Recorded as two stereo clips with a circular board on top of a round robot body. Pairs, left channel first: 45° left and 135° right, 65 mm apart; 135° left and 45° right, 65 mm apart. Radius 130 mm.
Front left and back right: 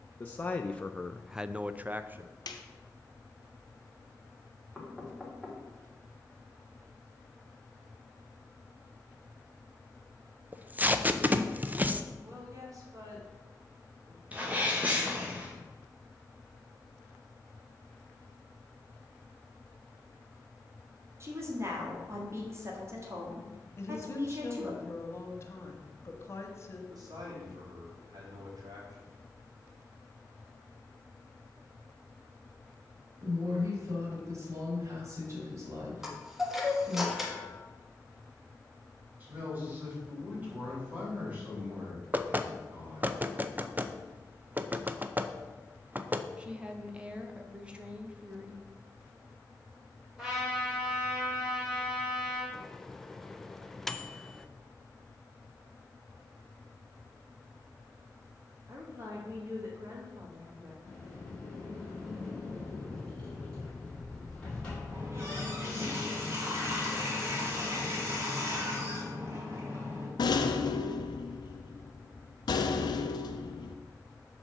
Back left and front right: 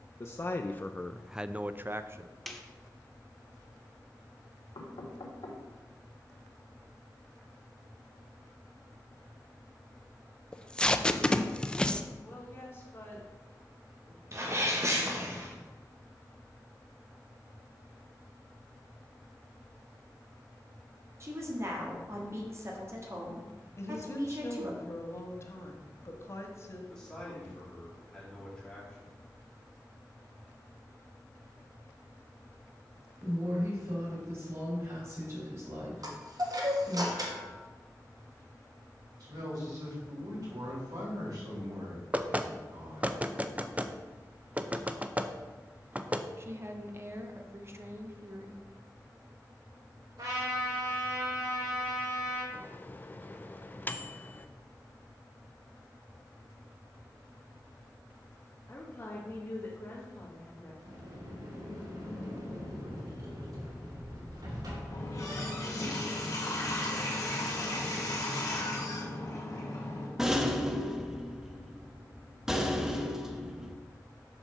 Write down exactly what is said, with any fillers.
Society for her had no attraction. Well, yes, but She was now on being settled at home, And he'd as been we did chilling too. for a long time, but Clyde said Society for her had no attraction. The more he thought of this long passage of his life, the Smells as if the woods were on fire somewhere. God. She had an air of restrained fury. I replied we knew that grandfather had left.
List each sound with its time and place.
0.2 s a man speaking: 100° left, 0.7 m; by 2.4 s 80° right, 0.8 m
2.5 s a snare drum: 45° left, 0.9 m
4.8 s knocking: 140° left, 1.8 m
10.5 s tape being pulled: 160° right, 0.7 m
12.2 s a woman speaking: 165° right, 3 m
14.3 s a sneeze: 75° right, 1.2 m
21.2 s a woman speaking: 90° right, 1.8 m
23.8 s a woman speaking: 90° left, 1.4 m
26.9 s a man speaking: 145° right, 2.5 m
33.2 s a woman speaking: 90° right, 3 m
36.0 s a chime: 50° right, 1.5 m
39.2 s a man speaking: 70° right, 3.5 m
42.1 s knocking: 95° right, 0.7 m
46.4 s a woman speaking: 70° right, 1.2 m
50.2 s a trumpet: 50° right, 4 m
52.5 s a microwave: 125° left, 0.7 m
58.7 s a woman speaking: 165° right, 1.6 m
60.8 s a sliding door: 30° right, 3.5 m
64.9 s a running tap: 175° left, 2 m
70.2 s a rattle: 40° left, 0.6 m